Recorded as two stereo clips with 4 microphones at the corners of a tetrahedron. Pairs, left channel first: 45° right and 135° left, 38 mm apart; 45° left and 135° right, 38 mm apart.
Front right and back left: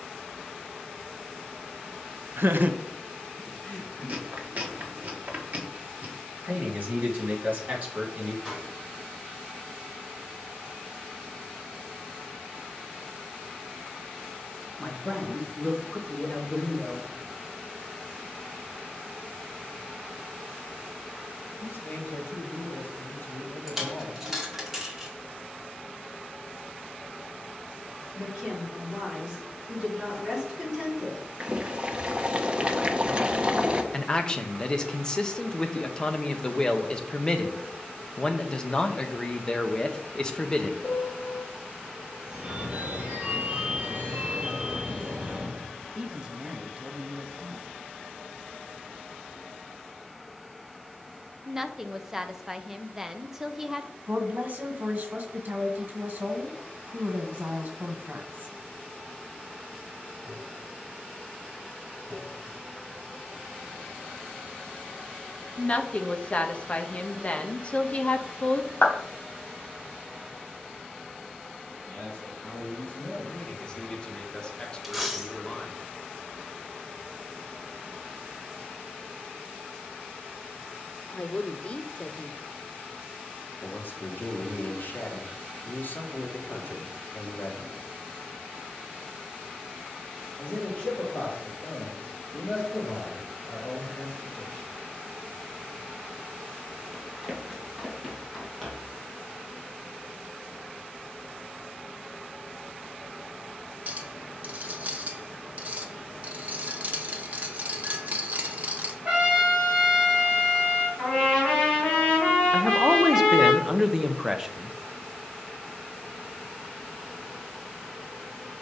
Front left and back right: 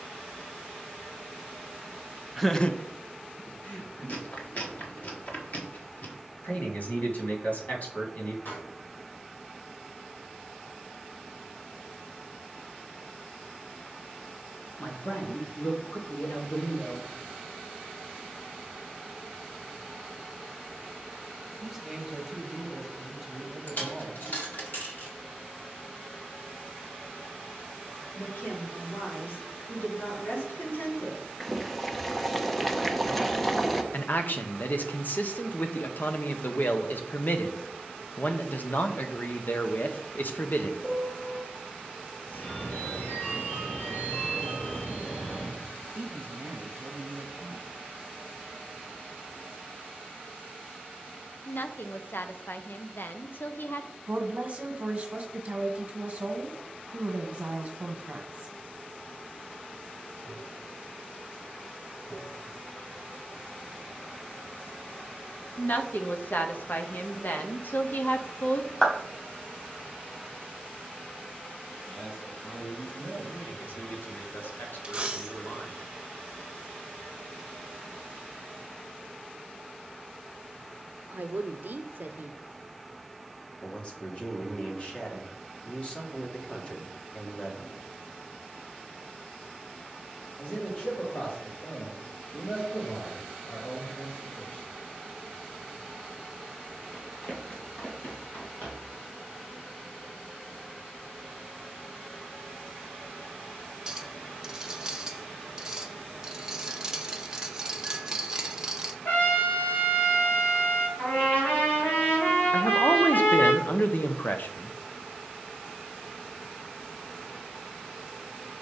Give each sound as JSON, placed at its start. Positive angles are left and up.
{"t": 2.4, "sound": "laughter", "azimuth_deg": 140, "distance_m": 0.7}
{"t": 4.1, "sound": "chewing", "azimuth_deg": 85, "distance_m": 1.5}
{"t": 6.4, "sound": "a man speaking", "azimuth_deg": 90, "distance_m": 2.5}
{"t": 8.4, "sound": "a pop", "azimuth_deg": 45, "distance_m": 3.0}
{"t": 14.8, "sound": "a man speaking", "azimuth_deg": 25, "distance_m": 2.0}
{"t": 21.6, "sound": "a man speaking", "azimuth_deg": -50, "distance_m": 1.6}
{"t": 23.7, "sound": "a dropped coin", "azimuth_deg": 55, "distance_m": 1.9}
{"t": 28.1, "sound": "a woman speaking", "azimuth_deg": 60, "distance_m": 4.0}
{"t": 31.4, "sound": "boiling", "azimuth_deg": 130, "distance_m": 0.7}
{"t": 33.9, "sound": "a man speaking", "azimuth_deg": 20, "distance_m": 0.8}
{"t": 40.8, "sound": "a piano", "azimuth_deg": 0, "distance_m": 1.4}
{"t": 42.2, "sound": "a phone ringing", "azimuth_deg": 75, "distance_m": 2.5}
{"t": 46.0, "sound": "a man speaking", "azimuth_deg": -160, "distance_m": 0.9}
{"t": 51.5, "sound": "a woman speaking", "azimuth_deg": 55, "distance_m": 0.6}
{"t": 54.1, "sound": "a woman speaking", "azimuth_deg": 175, "distance_m": 1.3}
{"t": 60.3, "sound": "tapping", "azimuth_deg": 75, "distance_m": 2.5}
{"t": 62.1, "sound": "tapping", "azimuth_deg": 75, "distance_m": 3.5}
{"t": 65.6, "sound": "a woman speaking", "azimuth_deg": 10, "distance_m": 0.9}
{"t": 68.8, "sound": "a clap", "azimuth_deg": -30, "distance_m": 1.3}
{"t": 71.9, "sound": "a man speaking", "azimuth_deg": 10, "distance_m": 1.8}
{"t": 73.3, "sound": "a man speaking", "azimuth_deg": 20, "distance_m": 1.3}
{"t": 74.8, "sound": "a dropped coin", "azimuth_deg": -145, "distance_m": 1.1}
{"t": 81.1, "sound": "a woman speaking", "azimuth_deg": -105, "distance_m": 0.5}
{"t": 83.6, "sound": "a man speaking", "azimuth_deg": -15, "distance_m": 1.7}
{"t": 90.4, "sound": "a man speaking", "azimuth_deg": 0, "distance_m": 2.5}
{"t": 96.9, "sound": "running footsteps", "azimuth_deg": 50, "distance_m": 1.7}
{"t": 103.9, "sound": "a clink", "azimuth_deg": 160, "distance_m": 0.7}
{"t": 109.0, "sound": "a trumpet", "azimuth_deg": 75, "distance_m": 2.5}
{"t": 111.0, "sound": "a trumpet", "azimuth_deg": 20, "distance_m": 4.0}
{"t": 112.5, "sound": "a man speaking", "azimuth_deg": 60, "distance_m": 0.6}